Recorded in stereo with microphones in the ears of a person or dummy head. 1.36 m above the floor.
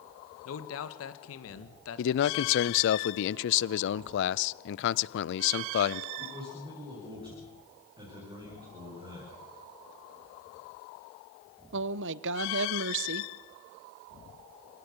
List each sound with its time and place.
0.5 s a man speaking: 70° left (ahead or behind), 1.7 m
2.0 s a man speaking: 65° left (ahead or behind), 0.8 m
6.2 s a man speaking: 20° right (ahead or behind), 6 m
11.7 s a woman speaking: 70° right (ahead or behind), 0.8 m